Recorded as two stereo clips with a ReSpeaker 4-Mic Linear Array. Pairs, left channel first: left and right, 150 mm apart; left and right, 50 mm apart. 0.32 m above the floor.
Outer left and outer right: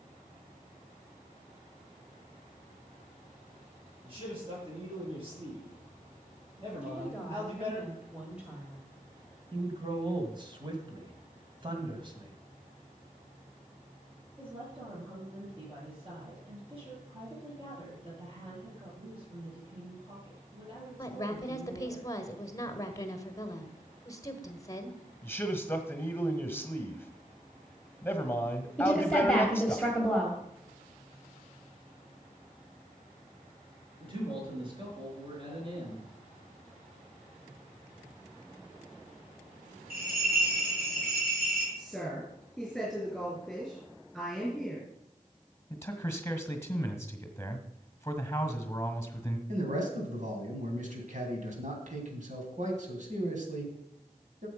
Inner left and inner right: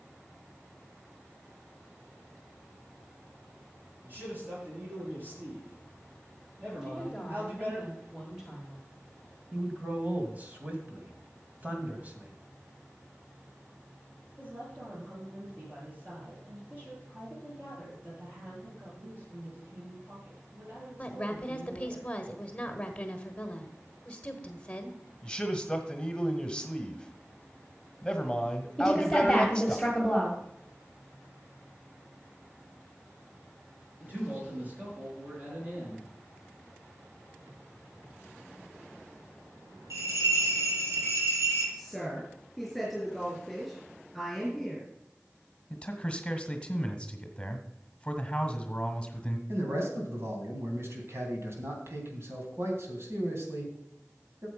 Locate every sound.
4.0 s a man speaking: 35° right (ahead or behind), 8 m
6.8 s a woman speaking: 10° right (ahead or behind), 1.7 m
9.5 s a man speaking: 30° right (ahead or behind), 2.0 m
14.4 s a woman speaking: 40° right (ahead or behind), 7.5 m
21.0 s a woman speaking: 25° left (ahead or behind), 1.4 m
25.2 s a man speaking: 15° left (ahead or behind), 1.6 m
28.8 s a woman speaking: 5° left (ahead or behind), 1.7 m
34.0 s a man speaking: 35° right (ahead or behind), 4.5 m
39.9 s a bell: 70° right (ahead or behind), 4 m
41.8 s a woman speaking: centre (ahead or behind), 4.5 m
45.7 s a man speaking: 20° left (ahead or behind), 1.7 m
49.5 s a man speaking: 55° right (ahead or behind), 3 m